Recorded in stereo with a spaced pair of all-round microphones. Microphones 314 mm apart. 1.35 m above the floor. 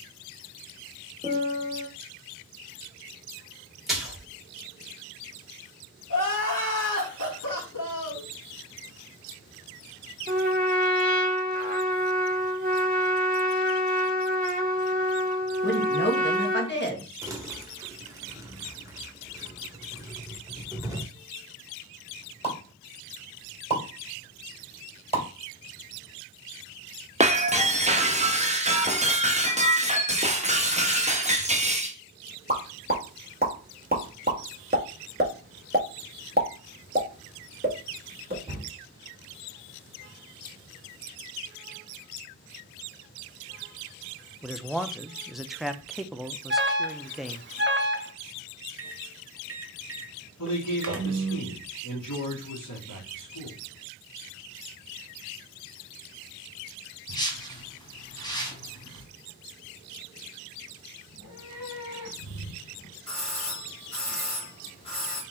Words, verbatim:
Wouldn't know them if I did. What is wanted is a trap capable of securing the game. Billy gave up the scheme, and George was sent back to school.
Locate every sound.
1.2 s a piano: 20° right (ahead or behind), 1.5 m
3.9 s a splash: centre (ahead or behind), 1.9 m
6.1 s crying: 85° left, 1.9 m
10.3 s a trumpet: 25° right (ahead or behind), 1.1 m
15.6 s a woman speaking: 35° left (ahead or behind), 1.6 m
17.2 s crumpling: 10° right (ahead or behind), 1.2 m
22.4 s a pop: 20° left (ahead or behind), 2.5 m
27.2 s breaking glass: 20° right (ahead or behind), 0.7 m
32.5 s a pop: 30° right (ahead or behind), 1.5 m
38.5 s a cupboard door: 10° right (ahead or behind), 1.8 m
44.4 s a man speaking: centre (ahead or behind), 0.5 m
46.5 s an alarm: 35° right (ahead or behind), 0.6 m
48.8 s a microwave: 45° right (ahead or behind), 0.7 m
50.4 s a man speaking: 85° left, 1.9 m
57.1 s a whoosh: 15° left (ahead or behind), 1.5 m
61.1 s a cat meowing: 65° left (ahead or behind), 2.5 m
63.1 s a doorbell: 15° left (ahead or behind), 2 m